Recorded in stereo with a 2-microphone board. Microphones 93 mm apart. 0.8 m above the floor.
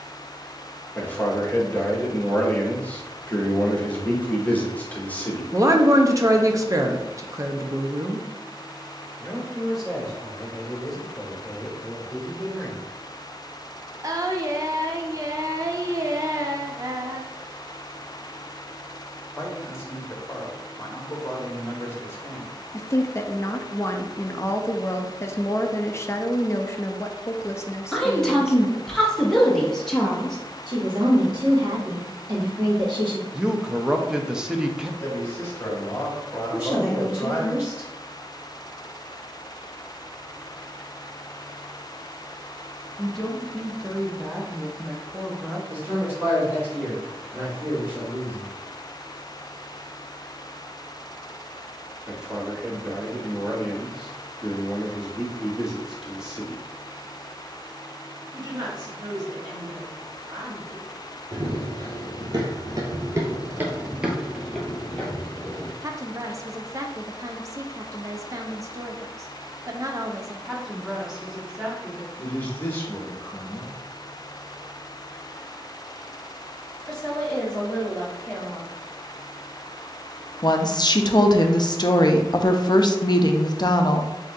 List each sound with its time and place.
0.9 s a man speaking: 20° left (ahead or behind), 1.0 m
5.5 s a woman speaking: 35° right (ahead or behind), 0.6 m
9.2 s a man speaking: centre (ahead or behind), 2 m
14.0 s singing: 40° right (ahead or behind), 0.5 m
19.4 s a man speaking: 25° left (ahead or behind), 1.2 m
22.7 s a woman speaking: 30° left (ahead or behind), 0.5 m
27.9 s a woman speaking: 5° left (ahead or behind), 0.7 m
30.7 s a woman speaking: 55° right (ahead or behind), 1.5 m
33.3 s a man speaking: 10° right (ahead or behind), 0.6 m
35.0 s a man speaking: 25° left (ahead or behind), 1.4 m
36.5 s a woman speaking: 20° right (ahead or behind), 2.5 m
43.0 s a woman speaking: 5° left (ahead or behind), 0.8 m
45.7 s a man speaking: 20° right (ahead or behind), 2.5 m
52.1 s a man speaking: 5° right (ahead or behind), 1.2 m
58.3 s a woman speaking: 40° right (ahead or behind), 2 m
61.3 s running footsteps: 55° right (ahead or behind), 1.5 m; by 65.7 s 20° left (ahead or behind), 1.5 m
65.8 s a woman speaking: 35° right (ahead or behind), 0.6 m
70.5 s a woman speaking: 5° right (ahead or behind), 1.3 m
72.2 s a man speaking: 20° left (ahead or behind), 1.0 m
76.9 s a woman speaking: 10° left (ahead or behind), 2 m
80.4 s a woman speaking: 50° left (ahead or behind), 0.5 m